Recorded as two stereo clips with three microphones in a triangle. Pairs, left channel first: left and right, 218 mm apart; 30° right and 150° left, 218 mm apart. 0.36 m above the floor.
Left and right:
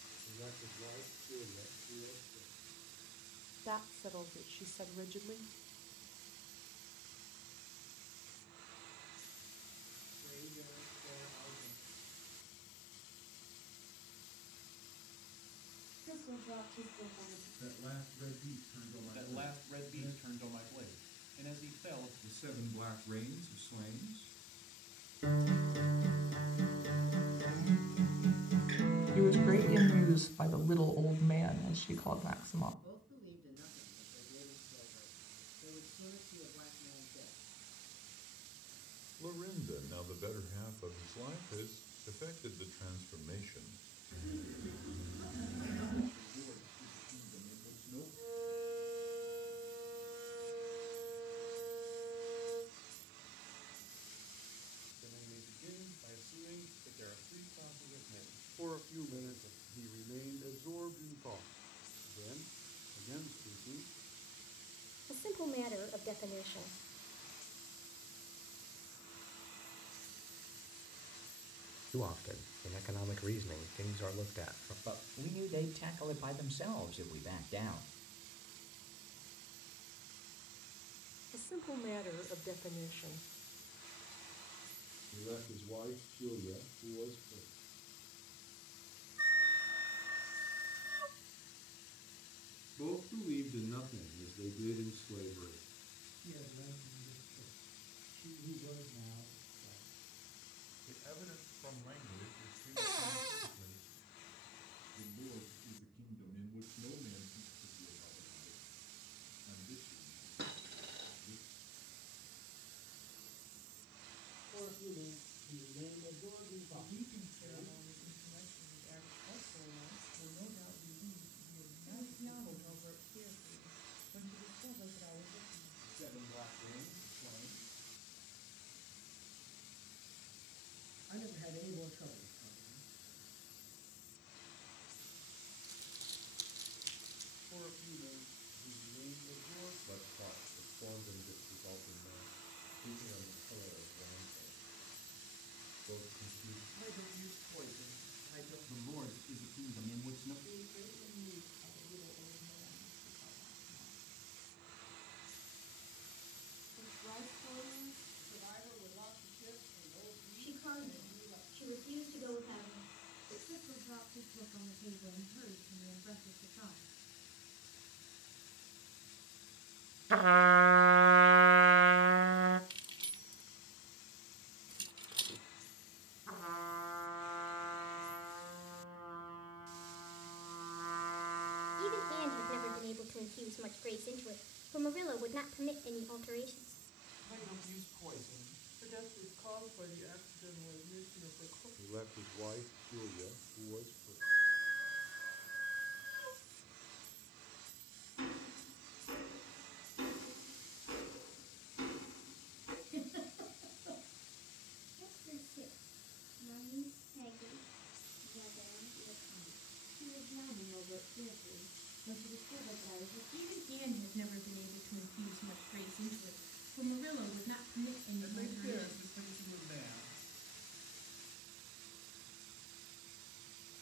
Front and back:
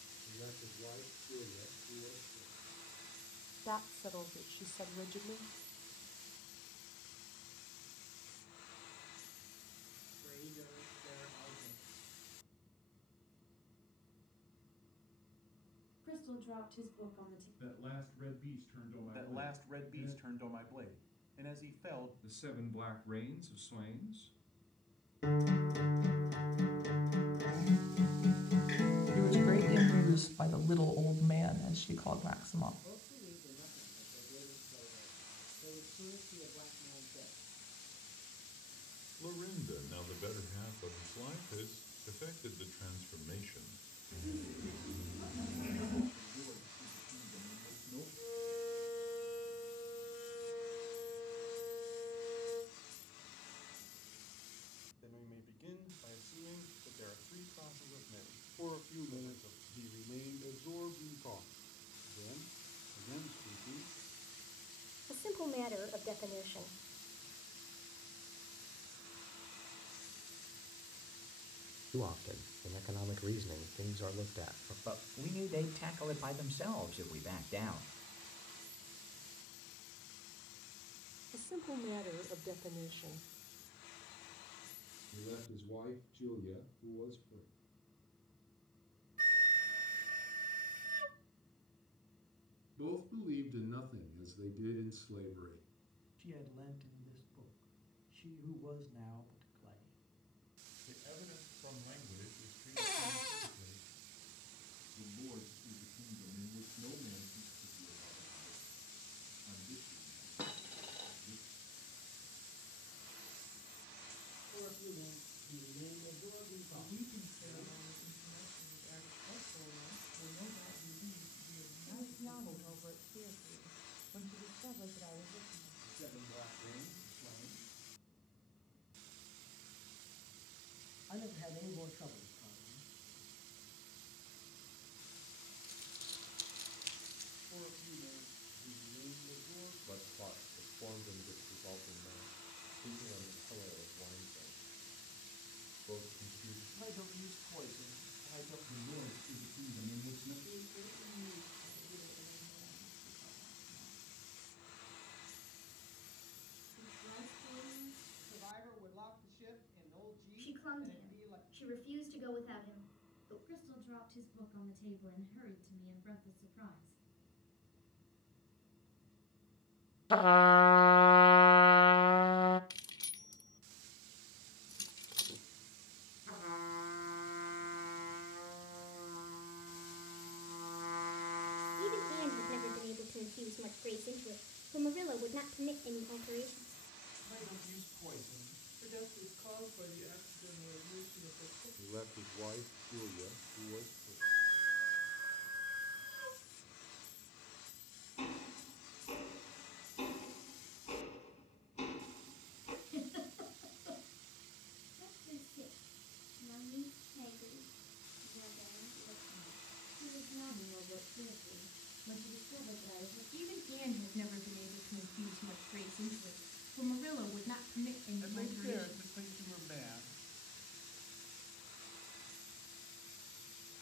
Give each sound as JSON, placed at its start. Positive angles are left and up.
{"t": 0.3, "sound": "a man speaking", "azimuth_deg": -35, "distance_m": 9.5}
{"t": 3.6, "sound": "a woman speaking", "azimuth_deg": -70, "distance_m": 0.9}
{"t": 10.2, "sound": "a man speaking", "azimuth_deg": -40, "distance_m": 4.5}
{"t": 16.0, "sound": "a woman speaking", "azimuth_deg": -35, "distance_m": 6.5}
{"t": 17.6, "sound": "a man speaking", "azimuth_deg": -15, "distance_m": 5.5}
{"t": 19.1, "sound": "a man speaking", "azimuth_deg": -135, "distance_m": 2.0}
{"t": 22.2, "sound": "a man speaking", "azimuth_deg": -60, "distance_m": 3.0}
{"t": 25.2, "sound": "a guitar", "azimuth_deg": -65, "distance_m": 5.0}
{"t": 29.1, "sound": "a woman speaking", "azimuth_deg": 10, "distance_m": 1.6}
{"t": 32.8, "sound": "a man speaking", "azimuth_deg": -90, "distance_m": 3.5}
{"t": 39.2, "sound": "a man speaking", "azimuth_deg": -30, "distance_m": 1.6}
{"t": 44.1, "sound": "laughter", "azimuth_deg": -80, "distance_m": 4.5}
{"t": 46.1, "sound": "a man speaking", "azimuth_deg": -105, "distance_m": 4.5}
{"t": 48.1, "sound": "a violin", "azimuth_deg": -15, "distance_m": 6.0}
{"t": 55.0, "sound": "a man speaking", "azimuth_deg": -75, "distance_m": 1.8}
{"t": 58.6, "sound": "a man speaking", "azimuth_deg": -30, "distance_m": 1.1}
{"t": 65.1, "sound": "a woman speaking", "azimuth_deg": 35, "distance_m": 0.9}
{"t": 71.9, "sound": "a man speaking", "azimuth_deg": 155, "distance_m": 0.8}
{"t": 74.8, "sound": "a man speaking", "azimuth_deg": -135, "distance_m": 1.1}
{"t": 81.3, "sound": "a woman speaking", "azimuth_deg": 145, "distance_m": 0.8}
{"t": 85.1, "sound": "a man speaking", "azimuth_deg": -5, "distance_m": 7.0}
{"t": 89.2, "sound": "a flute", "azimuth_deg": -165, "distance_m": 0.7}
{"t": 92.8, "sound": "a man speaking", "azimuth_deg": 170, "distance_m": 3.5}
{"t": 96.2, "sound": "a man speaking", "azimuth_deg": -125, "distance_m": 3.5}
{"t": 100.9, "sound": "a man speaking", "azimuth_deg": -165, "distance_m": 2.0}
{"t": 102.8, "sound": "a cupboard door", "azimuth_deg": -25, "distance_m": 1.4}
{"t": 104.9, "sound": "a man speaking", "azimuth_deg": -135, "distance_m": 3.5}
{"t": 110.4, "sound": "a dropped coin", "azimuth_deg": -125, "distance_m": 4.0}
{"t": 114.5, "sound": "a man speaking", "azimuth_deg": -35, "distance_m": 9.0}
{"t": 116.7, "sound": "a woman speaking", "azimuth_deg": -55, "distance_m": 2.5}
{"t": 121.9, "sound": "a woman speaking", "azimuth_deg": -100, "distance_m": 1.9}
{"t": 125.8, "sound": "a man speaking", "azimuth_deg": -45, "distance_m": 6.0}
{"t": 131.1, "sound": "a man speaking", "azimuth_deg": -115, "distance_m": 3.0}
{"t": 135.6, "sound": "crumpling", "azimuth_deg": -165, "distance_m": 2.0}
{"t": 137.5, "sound": "a man speaking", "azimuth_deg": -165, "distance_m": 2.0}
{"t": 139.9, "sound": "a man speaking", "azimuth_deg": -95, "distance_m": 1.8}
{"t": 146.8, "sound": "a man speaking", "azimuth_deg": -95, "distance_m": 3.5}
{"t": 148.7, "sound": "a man speaking", "azimuth_deg": 180, "distance_m": 3.5}
{"t": 150.4, "sound": "a woman speaking", "azimuth_deg": -160, "distance_m": 2.5}
{"t": 156.8, "sound": "a woman speaking", "azimuth_deg": 165, "distance_m": 3.5}
{"t": 158.2, "sound": "a woman speaking", "azimuth_deg": -135, "distance_m": 3.0}
{"t": 160.4, "sound": "a woman speaking", "azimuth_deg": -25, "distance_m": 5.0}
{"t": 163.5, "sound": "a woman speaking", "azimuth_deg": -10, "distance_m": 6.5}
{"t": 170.1, "sound": "a trumpet", "azimuth_deg": -100, "distance_m": 0.6}
{"t": 172.7, "sound": "keys jangling", "azimuth_deg": -70, "distance_m": 0.6}
{"t": 176.3, "sound": "a trumpet", "azimuth_deg": -5, "distance_m": 3.5}
{"t": 181.8, "sound": "a woman speaking", "azimuth_deg": 175, "distance_m": 1.1}
{"t": 187.2, "sound": "a man speaking", "azimuth_deg": -160, "distance_m": 3.5}
{"t": 188.8, "sound": "a woman speaking", "azimuth_deg": -165, "distance_m": 2.5}
{"t": 191.8, "sound": "a man speaking", "azimuth_deg": -150, "distance_m": 0.9}
{"t": 194.2, "sound": "a flute", "azimuth_deg": -45, "distance_m": 7.0}
{"t": 198.2, "sound": "ticking", "azimuth_deg": -90, "distance_m": 1.6}
{"t": 202.9, "sound": "a giggle", "azimuth_deg": -55, "distance_m": 3.5}
{"t": 205.0, "sound": "a woman speaking", "azimuth_deg": -10, "distance_m": 7.5}
{"t": 210.0, "sound": "a woman speaking", "azimuth_deg": -10, "distance_m": 6.5}
{"t": 213.3, "sound": "a woman speaking", "azimuth_deg": -70, "distance_m": 3.5}
{"t": 218.2, "sound": "a man speaking", "azimuth_deg": -120, "distance_m": 2.0}